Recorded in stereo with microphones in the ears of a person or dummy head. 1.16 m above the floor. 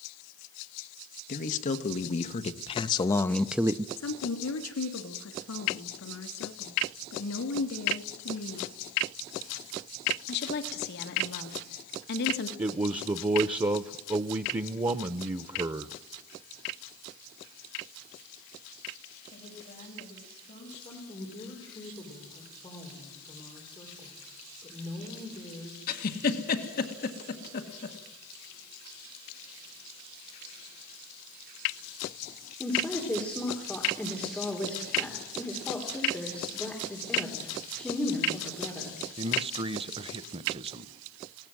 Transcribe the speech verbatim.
Very stealthily we heard it pass along until it... Something irretrievable had fallen from our circle, but no one dared to move. I should like to see Anna in love, and in some... It was the voice of a weeping woman you've heard. Something irretrievable had fallen from our circle, but no one dared... In spite of his smock frock and his straw wrist hat, with his false sisters black as ever, she knew her brother. The mysteries of hypnotism.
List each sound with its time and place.
1.3 s a man speaking: 40° left (ahead or behind), 1.5 m; by 3.9 s 25° right (ahead or behind), 0.5 m
4.0 s a woman speaking: 75° left (ahead or behind), 2.5 m
10.3 s a woman speaking: 55° left (ahead or behind), 1.6 m
12.6 s a man speaking: 20° right (ahead or behind), 0.5 m
19.3 s a woman speaking: 45° left (ahead or behind), 6.5 m
20.8 s a woman speaking: 25° left (ahead or behind), 4 m
25.9 s a giggle: 50° left (ahead or behind), 1.7 m
32.6 s a woman speaking: 5° left (ahead or behind), 3.5 m
39.2 s a man speaking: 30° right (ahead or behind), 0.7 m